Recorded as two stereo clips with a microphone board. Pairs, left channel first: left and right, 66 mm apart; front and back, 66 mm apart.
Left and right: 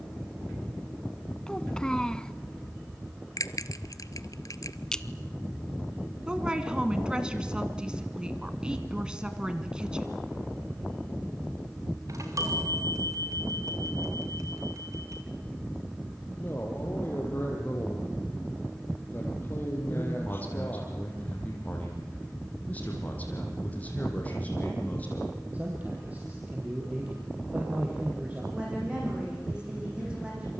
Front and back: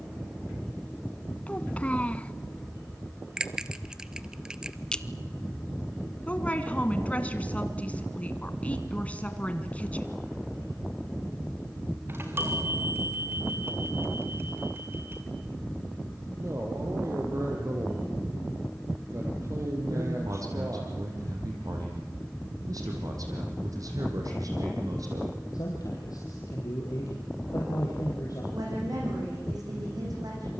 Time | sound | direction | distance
1.5 | a child speaking | 30° left | 0.7 m
3.4 | a bell | 105° left | 1.0 m
4.9 | a clink | 40° left | 0.7 m
6.3 | a woman speaking | 30° right | 1.5 m
12.1 | a chime | 125° right | 3.5 m
16.4 | a man speaking | 140° left | 5 m
19.9 | a man speaking | 155° left | 5 m
25.5 | a man speaking | 25° right | 4.5 m
28.5 | a woman speaking | 165° right | 10 m